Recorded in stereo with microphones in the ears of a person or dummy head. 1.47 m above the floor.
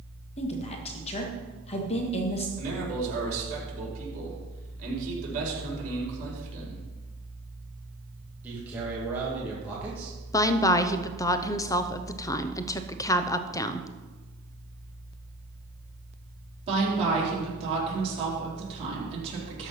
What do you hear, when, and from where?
0.4 s a woman speaking: 35° left (ahead or behind), 1.8 m
2.6 s a man speaking: 45° right (ahead or behind), 4.5 m
8.4 s a man speaking: 10° right (ahead or behind), 2 m
10.3 s a woman speaking: 20° left (ahead or behind), 0.7 m
16.7 s a woman speaking: 30° right (ahead or behind), 4 m